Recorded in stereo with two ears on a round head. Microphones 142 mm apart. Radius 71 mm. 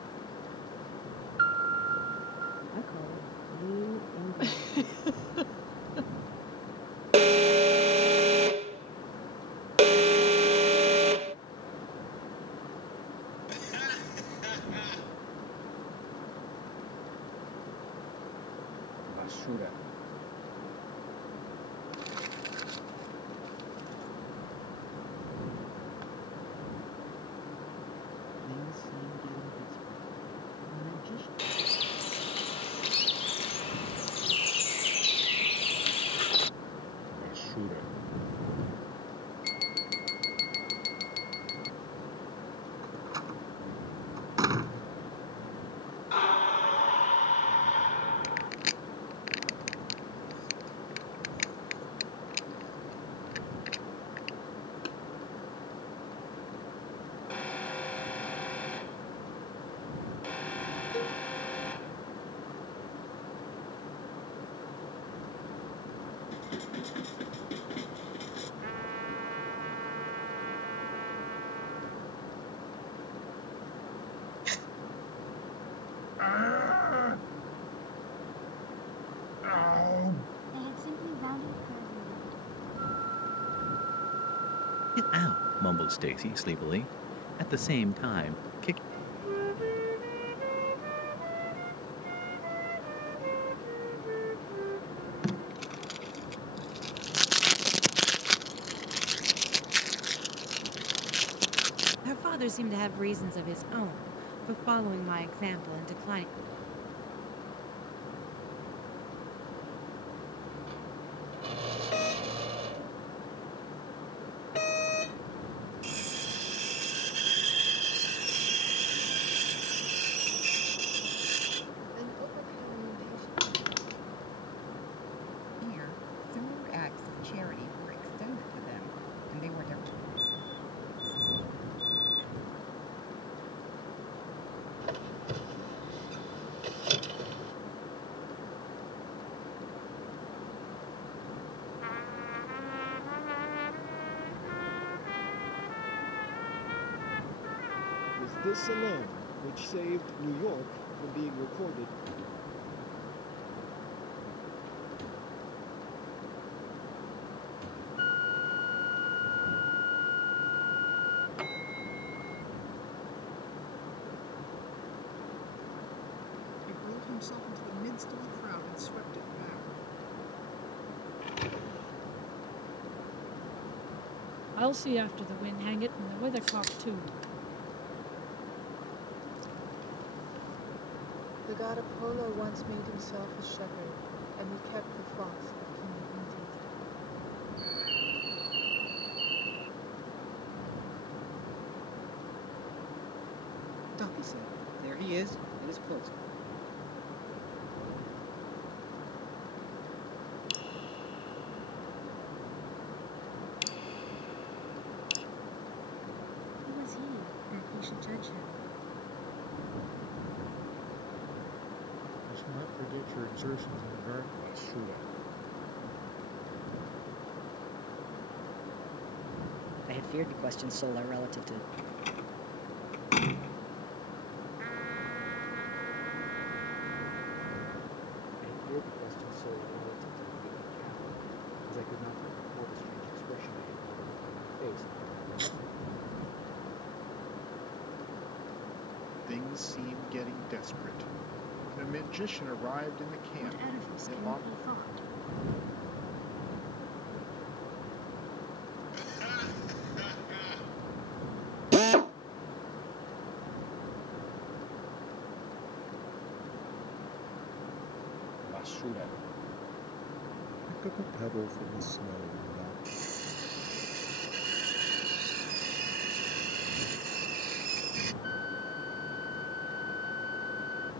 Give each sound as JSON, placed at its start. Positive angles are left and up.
{"t": 1.4, "sound": "a piano", "side_deg": -25}
{"t": 2.7, "sound": "a woman speaking", "side_deg": 50}
{"t": 4.4, "sound": "a giggle", "side_deg": 25}
{"t": 7.1, "sound": "an alarm", "side_deg": -40}
{"t": 13.5, "sound": "laughter", "side_deg": 65}
{"t": 19.1, "sound": "a man speaking", "side_deg": -75}
{"t": 21.9, "sound": "crumpling", "side_deg": -25}
{"t": 28.5, "sound": "a man speaking", "side_deg": 30}
{"t": 31.4, "sound": "a bird", "side_deg": 35}
{"t": 37.1, "sound": "a man speaking", "side_deg": -60}
{"t": 39.4, "sound": "tapping", "side_deg": 60}
{"t": 42.8, "sound": "a door slam", "side_deg": -25}
{"t": 46.1, "sound": "a scream", "side_deg": 45}
{"t": 48.2, "sound": "crushing", "side_deg": 50}
{"t": 54.9, "sound": "tapping", "side_deg": 35}
{"t": 57.3, "sound": "an alarm", "side_deg": 10}
{"t": 60.9, "sound": "a cowbell", "side_deg": 35}
{"t": 66.3, "sound": "dishes clattering", "side_deg": 45}
{"t": 68.6, "sound": "a trumpet", "side_deg": -60}
{"t": 74.5, "sound": "tearing paper", "side_deg": -75}
{"t": 76.2, "sound": "a shout", "side_deg": 85}
{"t": 80.5, "sound": "a woman speaking", "side_deg": -25}
{"t": 82.8, "sound": "a flute", "side_deg": -30}
{"t": 85.0, "sound": "a man speaking", "side_deg": 60}
{"t": 88.9, "sound": "a flute", "side_deg": -50}
{"t": 95.2, "sound": "tape being pulled", "side_deg": 0}
{"t": 102.0, "sound": "a woman speaking", "side_deg": -55}
{"t": 106.3, "sound": "a sliding door", "side_deg": -40}
{"t": 111.9, "sound": "a doorbell", "side_deg": 50}
{"t": 115.8, "sound": "cutlery clinking", "side_deg": -45}
{"t": 122.0, "sound": "a woman speaking", "side_deg": -65}
{"t": 123.4, "sound": "crushing", "side_deg": 35}
{"t": 125.6, "sound": "a woman speaking", "side_deg": 60}
{"t": 129.9, "sound": "a fire alarm", "side_deg": -75}
{"t": 134.8, "sound": "a squeak", "side_deg": -50}
{"t": 141.8, "sound": "a trumpet", "side_deg": 70}
{"t": 148.1, "sound": "a man speaking", "side_deg": 45}
{"t": 152.1, "sound": "a cupboard door", "side_deg": -65}
{"t": 158.0, "sound": "a flute", "side_deg": 45}
{"t": 161.4, "sound": "a bell", "side_deg": -5}
{"t": 166.7, "sound": "a woman speaking", "side_deg": 75}
{"t": 171.2, "sound": "a thud", "side_deg": 50}
{"t": 174.6, "sound": "a woman speaking", "side_deg": -45}
{"t": 176.4, "sound": "a crack", "side_deg": -50}
{"t": 181.5, "sound": "a woman speaking", "side_deg": -20}
{"t": 187.6, "sound": "a bird", "side_deg": -35}
{"t": 194.0, "sound": "a man speaking", "side_deg": -70}
{"t": 200.5, "sound": "dripping", "side_deg": 35}
{"t": 206.7, "sound": "a woman speaking", "side_deg": -80}
{"t": 212.3, "sound": "a man speaking", "side_deg": -25}
{"t": 214.3, "sound": "a man speaking", "side_deg": -75}
{"t": 219.9, "sound": "a man speaking", "side_deg": -55}
{"t": 221.7, "sound": "a door slam", "side_deg": 50}
{"t": 224.6, "sound": "a trumpet", "side_deg": -65}
{"t": 228.4, "sound": "a man speaking", "side_deg": 55}
{"t": 235.4, "sound": "tearing paper", "side_deg": -30}
{"t": 239.3, "sound": "a man speaking", "side_deg": -5}
{"t": 243.4, "sound": "a woman speaking", "side_deg": -75}
{"t": 248.9, "sound": "laughter", "side_deg": 70}
{"t": 251.7, "sound": "a drill", "side_deg": -45}
{"t": 258.4, "sound": "a man speaking", "side_deg": 0}
{"t": 260.7, "sound": "a man speaking", "side_deg": -20}
{"t": 262.9, "sound": "cutlery clinking", "side_deg": -65}
{"t": 268.2, "sound": "a flute", "side_deg": 70}